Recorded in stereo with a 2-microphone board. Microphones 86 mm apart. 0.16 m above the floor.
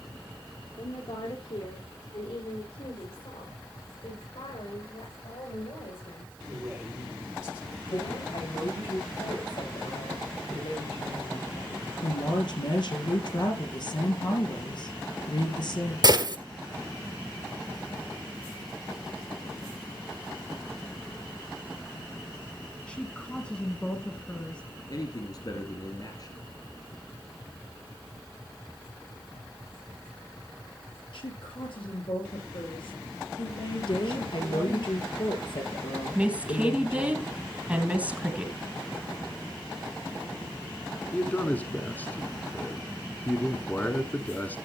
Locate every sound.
0.8 s a woman speaking: 80° left, 5.5 m; by 6.3 s 75° left (ahead or behind), 9 m
6.5 s a man speaking: 10° right (ahead or behind), 7 m
7.9 s a woman speaking: 80° left, 9.5 m
12.0 s a woman speaking: 55° left (ahead or behind), 3 m
16.0 s a gunshot: 50° right (ahead or behind), 0.9 m
22.9 s a woman speaking: 10° left (ahead or behind), 1.2 m
24.9 s a man speaking: 45° left (ahead or behind), 3 m
31.1 s a woman speaking: 65° left (ahead or behind), 3.5 m
33.9 s a woman speaking: 60° left (ahead or behind), 3 m
36.1 s a woman speaking: 15° right (ahead or behind), 1.6 m
41.1 s a man speaking: 20° left (ahead or behind), 1.2 m